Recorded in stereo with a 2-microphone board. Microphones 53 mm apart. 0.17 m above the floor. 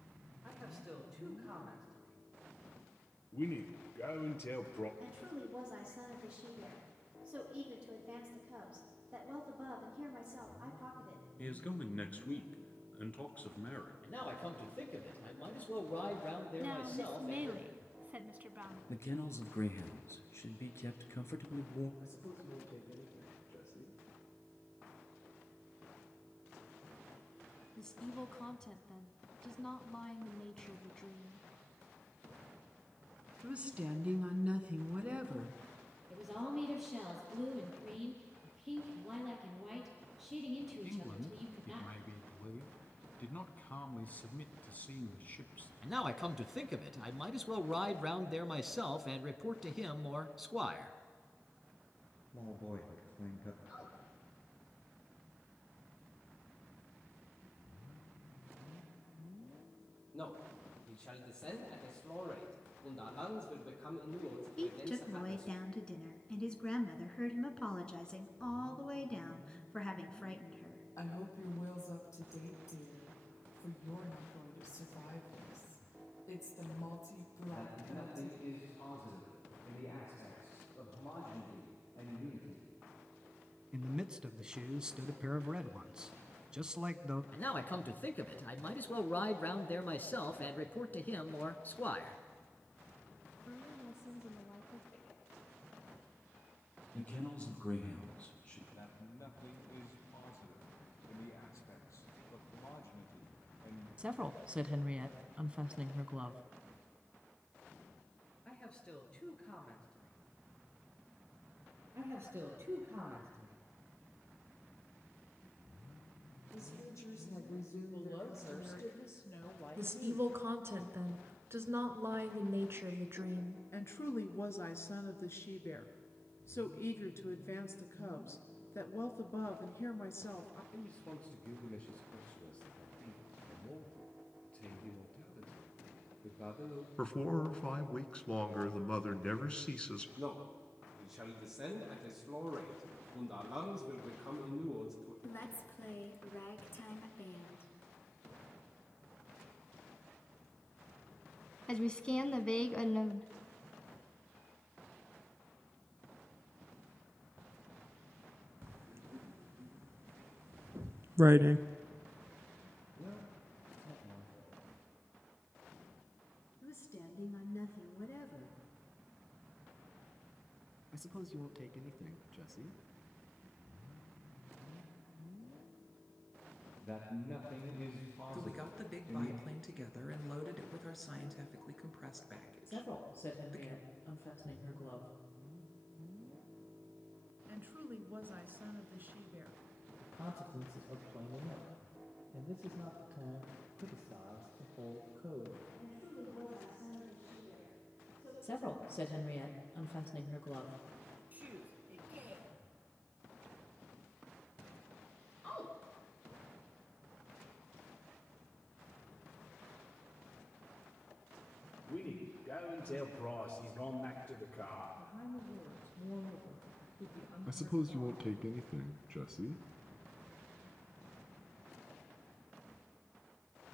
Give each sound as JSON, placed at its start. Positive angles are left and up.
{"t": 0.4, "sound": "a man speaking", "side_deg": -10, "distance_m": 8.5}
{"t": 3.3, "sound": "a man speaking", "side_deg": 50, "distance_m": 3.0}
{"t": 5.0, "sound": "a woman speaking", "side_deg": -25, "distance_m": 9.5}
{"t": 11.4, "sound": "a man speaking", "side_deg": 25, "distance_m": 2.5}
{"t": 14.0, "sound": "a man speaking", "side_deg": 30, "distance_m": 4.5}
{"t": 16.6, "sound": "a woman speaking", "side_deg": -30, "distance_m": 1.1}
{"t": 18.9, "sound": "a man speaking", "side_deg": 55, "distance_m": 2.0}
{"t": 22.0, "sound": "a man speaking", "side_deg": 60, "distance_m": 8.5}
{"t": 27.8, "sound": "a woman speaking", "side_deg": 15, "distance_m": 1.1}
{"t": 33.4, "sound": "a woman speaking", "side_deg": -25, "distance_m": 2.0}
{"t": 36.1, "sound": "a woman speaking", "side_deg": -5, "distance_m": 4.5}
{"t": 40.8, "sound": "a man speaking", "side_deg": 30, "distance_m": 1.7}
{"t": 45.8, "sound": "a man speaking", "side_deg": -5, "distance_m": 1.3}
{"t": 52.3, "sound": "a man speaking", "side_deg": 35, "distance_m": 3.0}
{"t": 53.7, "sound": "a woman speaking", "side_deg": 60, "distance_m": 4.0}
{"t": 60.1, "sound": "a man speaking", "side_deg": 20, "distance_m": 5.5}
{"t": 64.6, "sound": "a woman speaking", "side_deg": 15, "distance_m": 2.0}
{"t": 71.0, "sound": "a woman speaking", "side_deg": 70, "distance_m": 6.0}
{"t": 77.5, "sound": "a man speaking", "side_deg": 65, "distance_m": 8.0}
{"t": 83.7, "sound": "a man speaking", "side_deg": -15, "distance_m": 1.1}
{"t": 87.3, "sound": "a man speaking", "side_deg": 35, "distance_m": 1.6}
{"t": 93.5, "sound": "a woman speaking", "side_deg": 50, "distance_m": 7.0}
{"t": 96.9, "sound": "a man speaking", "side_deg": 30, "distance_m": 6.0}
{"t": 98.7, "sound": "a man speaking", "side_deg": 75, "distance_m": 4.5}
{"t": 104.0, "sound": "a woman speaking", "side_deg": -20, "distance_m": 1.1}
{"t": 108.5, "sound": "a man speaking", "side_deg": 15, "distance_m": 3.5}
{"t": 112.0, "sound": "a man speaking", "side_deg": -55, "distance_m": 5.0}
{"t": 116.5, "sound": "a woman speaking", "side_deg": 70, "distance_m": 6.5}
{"t": 117.9, "sound": "a woman speaking", "side_deg": 55, "distance_m": 4.0}
{"t": 119.8, "sound": "a woman speaking", "side_deg": -50, "distance_m": 2.0}
{"t": 123.7, "sound": "a woman speaking", "side_deg": 55, "distance_m": 2.0}
{"t": 130.7, "sound": "a man speaking", "side_deg": 20, "distance_m": 3.5}
{"t": 137.0, "sound": "a man speaking", "side_deg": 20, "distance_m": 1.7}
{"t": 140.2, "sound": "a man speaking", "side_deg": -10, "distance_m": 6.0}
{"t": 145.2, "sound": "a woman speaking", "side_deg": 45, "distance_m": 2.5}
{"t": 151.7, "sound": "a woman speaking", "side_deg": 20, "distance_m": 1.1}
{"t": 158.6, "sound": "writing", "side_deg": -55, "distance_m": 0.6}
{"t": 162.9, "sound": "a man speaking", "side_deg": 40, "distance_m": 4.0}
{"t": 166.6, "sound": "a woman speaking", "side_deg": 55, "distance_m": 3.0}
{"t": 170.9, "sound": "a man speaking", "side_deg": 0, "distance_m": 1.4}
{"t": 176.8, "sound": "a man speaking", "side_deg": 15, "distance_m": 3.5}
{"t": 178.3, "sound": "a woman speaking", "side_deg": 0, "distance_m": 3.0}
{"t": 182.7, "sound": "a woman speaking", "side_deg": 50, "distance_m": 4.0}
{"t": 187.5, "sound": "a woman speaking", "side_deg": -40, "distance_m": 1.9}
{"t": 190.0, "sound": "a man speaking", "side_deg": -25, "distance_m": 4.0}
{"t": 195.8, "sound": "a woman speaking", "side_deg": 35, "distance_m": 10.0}
{"t": 198.4, "sound": "a woman speaking", "side_deg": 45, "distance_m": 4.5}
{"t": 201.3, "sound": "a man speaking", "side_deg": -35, "distance_m": 1.7}
{"t": 205.4, "sound": "a woman speaking", "side_deg": 25, "distance_m": 6.0}
{"t": 211.9, "sound": "a man speaking", "side_deg": 40, "distance_m": 6.5}
{"t": 215.0, "sound": "a woman speaking", "side_deg": 50, "distance_m": 3.0}
{"t": 217.5, "sound": "a man speaking", "side_deg": -10, "distance_m": 1.1}